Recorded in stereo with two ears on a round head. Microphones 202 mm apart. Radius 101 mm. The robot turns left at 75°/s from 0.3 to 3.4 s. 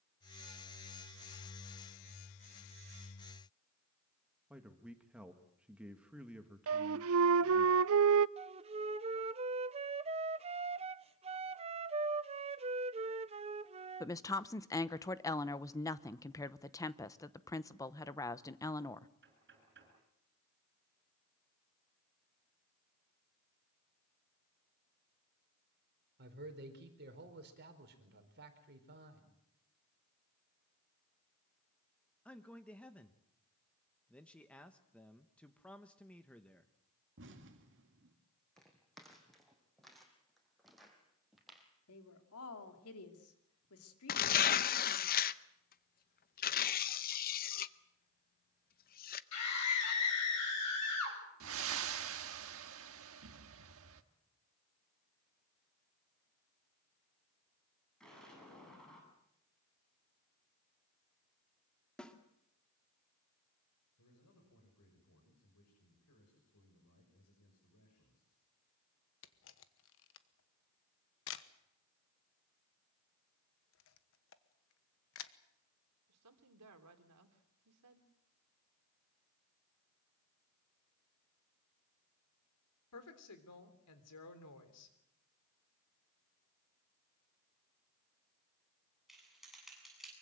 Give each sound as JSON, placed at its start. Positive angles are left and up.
{"t": 4.5, "sound": "a man speaking", "side_deg": -5, "distance_m": 1.7}
{"t": 6.7, "sound": "a flute", "side_deg": -65, "distance_m": 0.5}
{"t": 8.4, "sound": "a flute", "side_deg": -25, "distance_m": 0.6}
{"t": 14.0, "sound": "a woman speaking", "side_deg": 15, "distance_m": 0.8}
{"t": 19.2, "sound": "knocking", "side_deg": -50, "distance_m": 7.5}
{"t": 26.2, "sound": "a man speaking", "side_deg": -50, "distance_m": 4.5}
{"t": 32.2, "sound": "a man speaking", "side_deg": 5, "distance_m": 1.0}
{"t": 37.2, "sound": "an explosion", "side_deg": -60, "distance_m": 2.5}
{"t": 38.6, "sound": "footsteps", "side_deg": 0, "distance_m": 5.0}
{"t": 41.9, "sound": "a woman speaking", "side_deg": 75, "distance_m": 3.0}
{"t": 44.1, "sound": "tearing paper", "side_deg": 40, "distance_m": 0.7}
{"t": 49.3, "sound": "a scream", "side_deg": 90, "distance_m": 9.5}
{"t": 51.4, "sound": "breathing", "side_deg": -65, "distance_m": 1.5}
{"t": 58.0, "sound": "an explosion", "side_deg": 5, "distance_m": 8.5}
{"t": 62.0, "sound": "a snare drum", "side_deg": 5, "distance_m": 2.0}
{"t": 64.0, "sound": "a man speaking", "side_deg": 80, "distance_m": 7.0}
{"t": 69.2, "sound": "a camera shutter", "side_deg": 60, "distance_m": 1.3}
{"t": 76.1, "sound": "a woman speaking", "side_deg": -85, "distance_m": 3.0}
{"t": 82.9, "sound": "a woman speaking", "side_deg": 85, "distance_m": 3.5}
{"t": 89.1, "sound": "typing on a keyboard", "side_deg": 0, "distance_m": 8.0}